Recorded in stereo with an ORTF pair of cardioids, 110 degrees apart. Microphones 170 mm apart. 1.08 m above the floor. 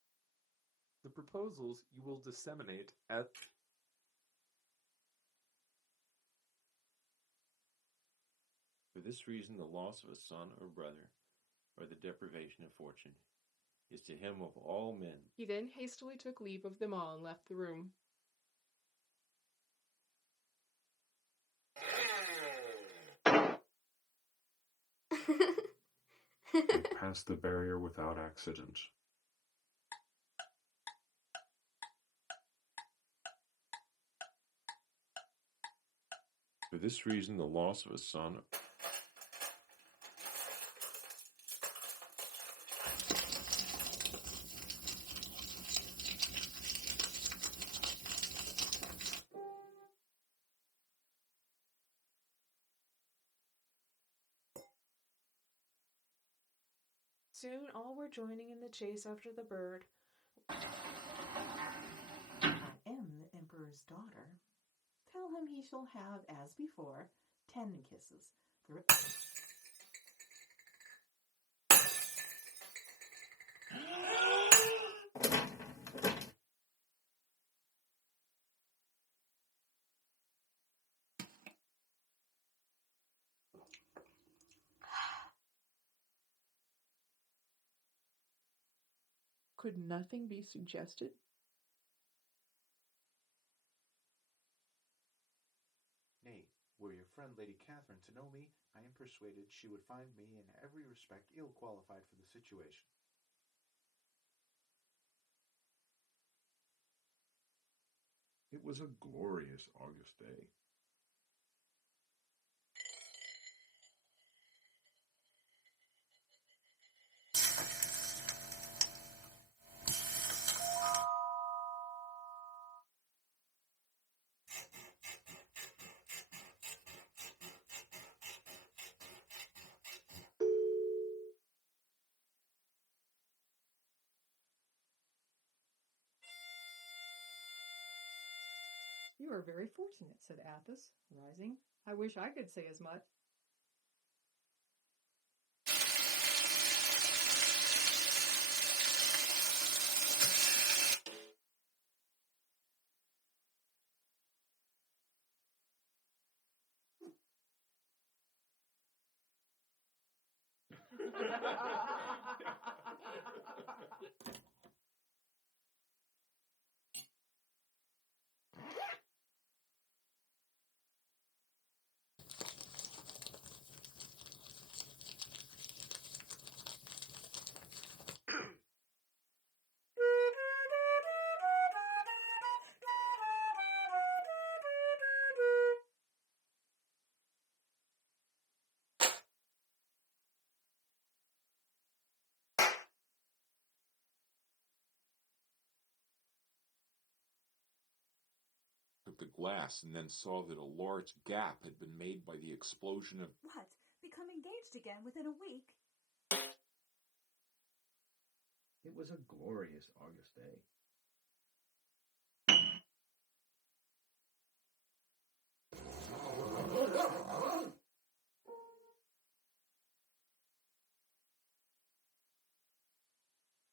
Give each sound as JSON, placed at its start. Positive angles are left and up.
{"t": 1.0, "sound": "a man speaking", "azimuth_deg": -20, "distance_m": 0.8}
{"t": 3.3, "sound": "a camera shutter", "azimuth_deg": -50, "distance_m": 1.6}
{"t": 8.9, "sound": "a man speaking", "azimuth_deg": -45, "distance_m": 0.8}
{"t": 15.4, "sound": "a woman speaking", "azimuth_deg": 5, "distance_m": 0.8}
{"t": 21.8, "sound": "a blender", "azimuth_deg": -50, "distance_m": 1.7}
{"t": 23.2, "sound": "an explosion", "azimuth_deg": -5, "distance_m": 0.6}
{"t": 25.1, "sound": "a giggle", "azimuth_deg": 5, "distance_m": 0.8}
{"t": 26.7, "sound": "a man speaking", "azimuth_deg": 20, "distance_m": 1.1}
{"t": 29.9, "sound": "ticking", "azimuth_deg": 15, "distance_m": 1.1}
{"t": 36.7, "sound": "a man speaking", "azimuth_deg": -60, "distance_m": 0.6}
{"t": 38.5, "sound": "cutlery clinking", "azimuth_deg": -60, "distance_m": 1.5}
{"t": 42.9, "sound": "crumpling", "azimuth_deg": -55, "distance_m": 1.3}
{"t": 49.3, "sound": "a piano", "azimuth_deg": -55, "distance_m": 1.5}
{"t": 54.5, "sound": "a clink", "azimuth_deg": -45, "distance_m": 1.9}
{"t": 57.3, "sound": "a woman speaking", "azimuth_deg": 0, "distance_m": 1.2}
{"t": 60.5, "sound": "a sliding door", "azimuth_deg": -25, "distance_m": 1.1}
{"t": 62.6, "sound": "a woman speaking", "azimuth_deg": 10, "distance_m": 1.2}
{"t": 68.9, "sound": "breaking glass", "azimuth_deg": -70, "distance_m": 1.2}
{"t": 73.7, "sound": "a gasp", "azimuth_deg": -45, "distance_m": 1.8}
{"t": 75.2, "sound": "a rattle", "azimuth_deg": 20, "distance_m": 0.9}
{"t": 81.2, "sound": "crushing", "azimuth_deg": -55, "distance_m": 0.7}
{"t": 83.5, "sound": "a pop", "azimuth_deg": -55, "distance_m": 1.6}
{"t": 89.6, "sound": "a woman speaking", "azimuth_deg": -30, "distance_m": 0.7}
{"t": 96.2, "sound": "a man speaking", "azimuth_deg": -5, "distance_m": 1.1}
{"t": 108.5, "sound": "a man speaking", "azimuth_deg": -40, "distance_m": 0.9}
{"t": 112.8, "sound": "a dropped coin", "azimuth_deg": -40, "distance_m": 1.8}
{"t": 117.3, "sound": "frying", "azimuth_deg": -50, "distance_m": 1.7}
{"t": 120.6, "sound": "a chime", "azimuth_deg": -60, "distance_m": 1.1}
{"t": 124.5, "sound": "scissors", "azimuth_deg": -50, "distance_m": 1.8}
{"t": 130.4, "sound": "a ringtone", "azimuth_deg": -20, "distance_m": 0.6}
{"t": 136.2, "sound": "a violin", "azimuth_deg": 0, "distance_m": 1.4}
{"t": 139.2, "sound": "a woman speaking", "azimuth_deg": -45, "distance_m": 0.8}
{"t": 145.7, "sound": "frying", "azimuth_deg": -60, "distance_m": 1.1}
{"t": 151.1, "sound": "a snare drum", "azimuth_deg": -40, "distance_m": 1.3}
{"t": 157.0, "sound": "a whoosh", "azimuth_deg": -20, "distance_m": 1.2}
{"t": 160.7, "sound": "laughter", "azimuth_deg": -5, "distance_m": 0.9}
{"t": 164.2, "sound": "tearing paper", "azimuth_deg": -35, "distance_m": 0.8}
{"t": 166.9, "sound": "cutlery clinking", "azimuth_deg": -30, "distance_m": 1.6}
{"t": 168.5, "sound": "a zipper", "azimuth_deg": 20, "distance_m": 0.6}
{"t": 172.2, "sound": "crumpling", "azimuth_deg": 30, "distance_m": 0.6}
{"t": 178.3, "sound": "a cough", "azimuth_deg": -10, "distance_m": 0.7}
{"t": 180.0, "sound": "a flute", "azimuth_deg": -15, "distance_m": 0.8}
{"t": 189.0, "sound": "a clap", "azimuth_deg": -30, "distance_m": 0.8}
{"t": 192.6, "sound": "a clap", "azimuth_deg": 20, "distance_m": 0.8}
{"t": 199.1, "sound": "a man speaking", "azimuth_deg": -25, "distance_m": 0.8}
{"t": 203.4, "sound": "a woman speaking", "azimuth_deg": 15, "distance_m": 1.1}
{"t": 206.3, "sound": "a snare drum", "azimuth_deg": 10, "distance_m": 0.6}
{"t": 208.8, "sound": "a man speaking", "azimuth_deg": -70, "distance_m": 0.8}
{"t": 212.5, "sound": "a piano", "azimuth_deg": -65, "distance_m": 0.5}
{"t": 215.7, "sound": "a zipper", "azimuth_deg": -65, "distance_m": 1.3}
{"t": 218.4, "sound": "a piano", "azimuth_deg": -30, "distance_m": 1.6}